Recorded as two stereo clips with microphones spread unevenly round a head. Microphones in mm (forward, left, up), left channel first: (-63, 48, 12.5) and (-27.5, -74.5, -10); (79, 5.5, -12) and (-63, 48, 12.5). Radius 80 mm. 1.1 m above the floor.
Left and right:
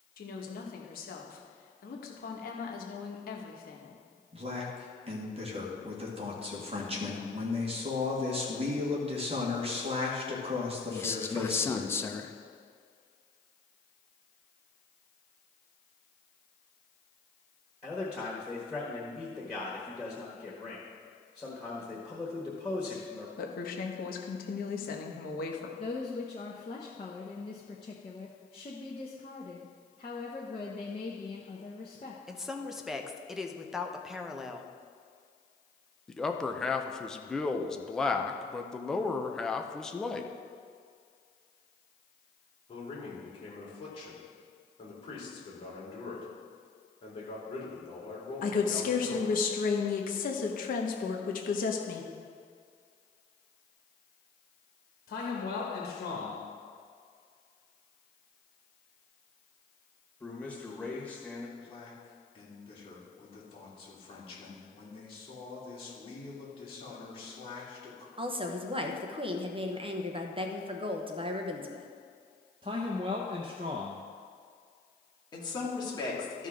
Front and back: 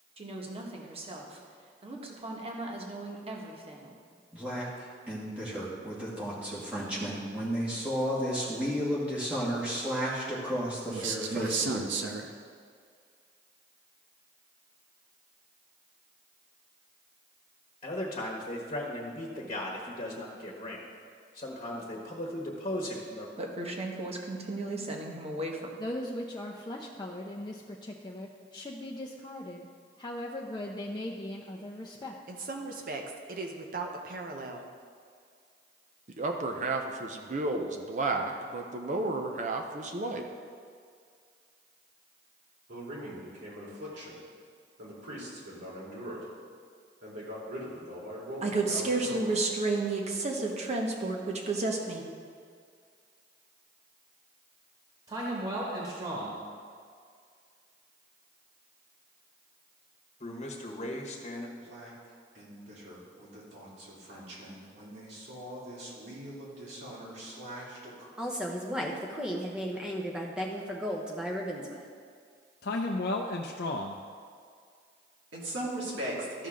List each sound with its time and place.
0.2 s a woman speaking: 110° left, 1.5 m
4.3 s a man speaking: 110° right, 1.8 m
10.9 s a man speaking: straight behind, 0.9 m
17.8 s a man speaking: 25° left, 1.3 m
23.4 s a woman speaking: 110° left, 1.3 m
25.8 s a woman speaking: 45° left, 0.6 m
32.3 s a woman speaking: 155° right, 0.9 m
36.1 s a man speaking: 160° right, 0.7 m
42.7 s a man speaking: 155° left, 4 m
48.4 s a woman speaking: 115° left, 1.3 m
55.1 s a man speaking: 105° left, 1.7 m
60.2 s a man speaking: 20° left, 1.3 m
61.6 s a man speaking: 155° left, 3.5 m
68.2 s a woman speaking: 105° right, 0.9 m
72.6 s a man speaking: 15° right, 0.5 m
75.3 s a woman speaking: 165° left, 2.5 m